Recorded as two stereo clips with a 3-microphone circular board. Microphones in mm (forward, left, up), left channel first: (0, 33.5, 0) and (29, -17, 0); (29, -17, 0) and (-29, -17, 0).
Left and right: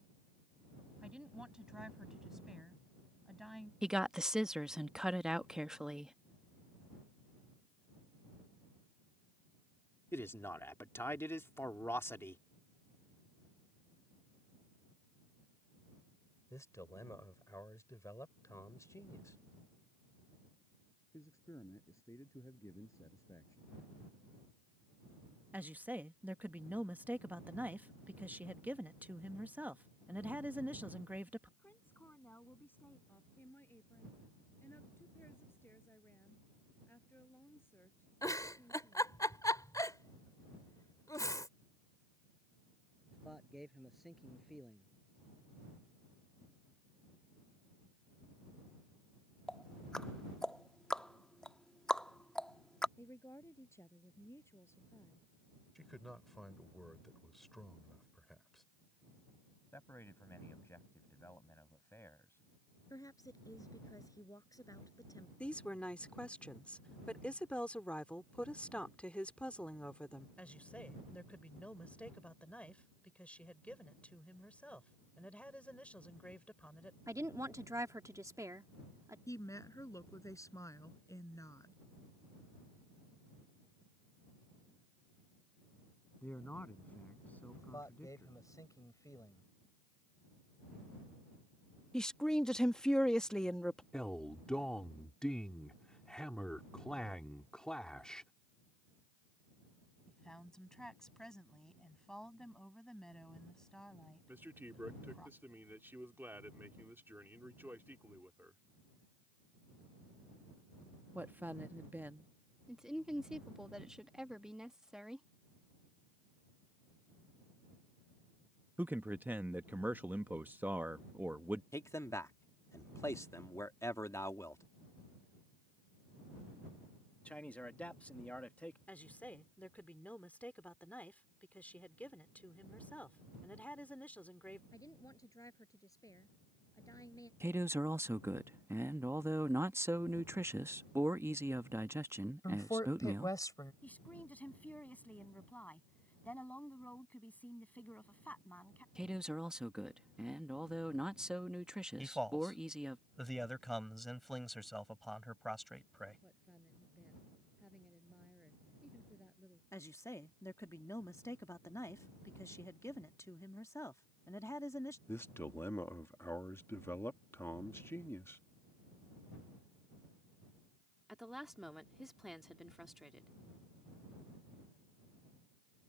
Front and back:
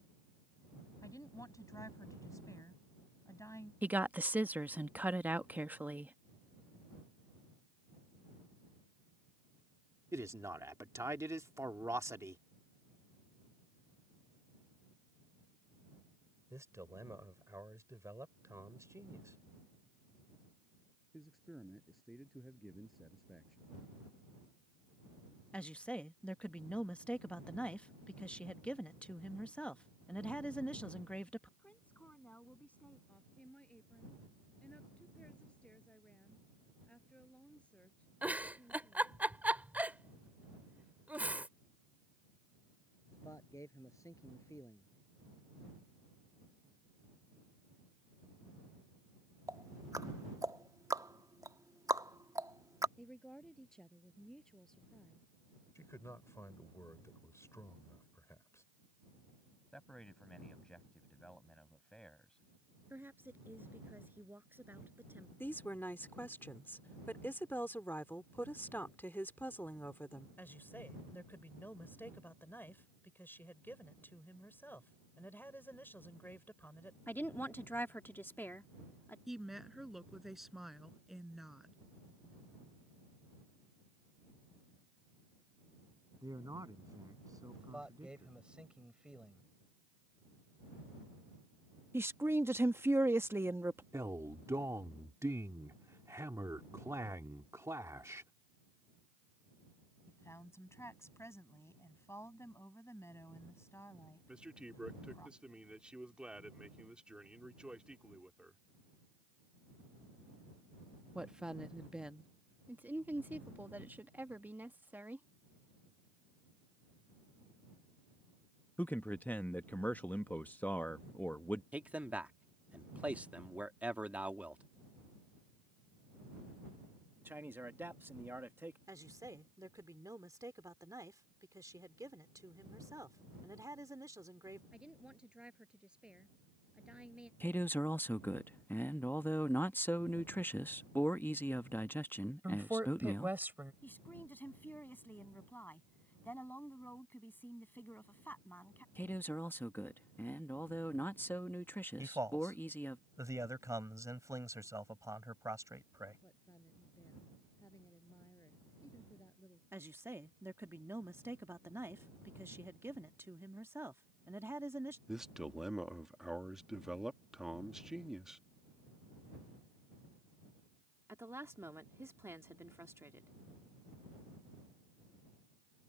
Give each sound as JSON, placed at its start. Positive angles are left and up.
{"t": 1.0, "sound": "a woman speaking", "azimuth_deg": 15}
{"t": 3.8, "sound": "a woman speaking", "azimuth_deg": -135}
{"t": 10.1, "sound": "a man speaking", "azimuth_deg": 160}
{"t": 16.5, "sound": "a man speaking", "azimuth_deg": 150}
{"t": 21.1, "sound": "a man speaking", "azimuth_deg": 90}
{"t": 25.5, "sound": "a woman speaking", "azimuth_deg": -45}
{"t": 31.6, "sound": "a woman speaking", "azimuth_deg": 65}
{"t": 33.1, "sound": "a woman speaking", "azimuth_deg": 70}
{"t": 38.2, "sound": "a giggle", "azimuth_deg": 120}
{"t": 43.1, "sound": "a man speaking", "azimuth_deg": 25}
{"t": 49.5, "sound": "ticking", "azimuth_deg": -160}
{"t": 53.0, "sound": "a woman speaking", "azimuth_deg": 80}
{"t": 55.8, "sound": "a man speaking", "azimuth_deg": 35}
{"t": 59.7, "sound": "a man speaking", "azimuth_deg": 75}
{"t": 62.9, "sound": "a woman speaking", "azimuth_deg": 125}
{"t": 65.4, "sound": "a woman speaking", "azimuth_deg": 50}
{"t": 70.4, "sound": "a woman speaking", "azimuth_deg": 55}
{"t": 77.1, "sound": "a woman speaking", "azimuth_deg": -50}
{"t": 79.3, "sound": "a woman speaking", "azimuth_deg": 95}
{"t": 86.2, "sound": "a man speaking", "azimuth_deg": 180}
{"t": 87.6, "sound": "a man speaking", "azimuth_deg": 105}
{"t": 91.9, "sound": "a woman speaking", "azimuth_deg": -165}
{"t": 93.9, "sound": "a man speaking", "azimuth_deg": -165}
{"t": 100.1, "sound": "a woman speaking", "azimuth_deg": 40}
{"t": 104.3, "sound": "a man speaking", "azimuth_deg": -110}
{"t": 111.2, "sound": "a woman speaking", "azimuth_deg": -105}
{"t": 112.7, "sound": "a woman speaking", "azimuth_deg": -135}
{"t": 118.8, "sound": "a man speaking", "azimuth_deg": -35}
{"t": 121.7, "sound": "a man speaking", "azimuth_deg": 120}
{"t": 127.2, "sound": "a man speaking", "azimuth_deg": 170}
{"t": 128.9, "sound": "a woman speaking", "azimuth_deg": 180}
{"t": 134.7, "sound": "a woman speaking", "azimuth_deg": 105}
{"t": 137.4, "sound": "a man speaking", "azimuth_deg": -40}
{"t": 142.4, "sound": "a woman speaking", "azimuth_deg": 125}
{"t": 143.8, "sound": "a woman speaking", "azimuth_deg": 55}
{"t": 148.9, "sound": "a man speaking", "azimuth_deg": 10}
{"t": 152.0, "sound": "a man speaking", "azimuth_deg": -150}
{"t": 156.2, "sound": "a woman speaking", "azimuth_deg": 20}
{"t": 159.7, "sound": "a woman speaking", "azimuth_deg": 140}
{"t": 165.1, "sound": "a man speaking", "azimuth_deg": 100}
{"t": 171.1, "sound": "a woman speaking", "azimuth_deg": -145}